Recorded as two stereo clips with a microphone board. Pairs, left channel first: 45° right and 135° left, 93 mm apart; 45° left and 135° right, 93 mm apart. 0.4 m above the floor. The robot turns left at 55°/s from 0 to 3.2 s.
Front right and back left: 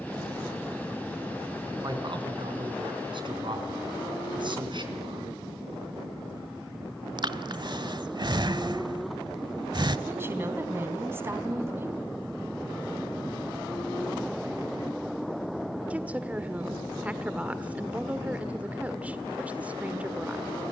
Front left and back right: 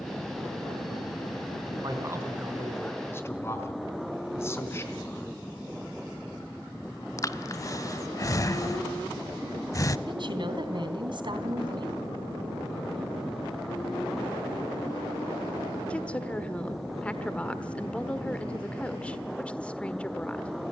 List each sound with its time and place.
1.8 s a man speaking: straight behind, 4 m; by 5.3 s 105° left, 4 m
7.2 s breathing: 95° left, 0.7 m
10.1 s a woman speaking: 160° right, 3.5 m
15.9 s a woman speaking: 95° left, 1.3 m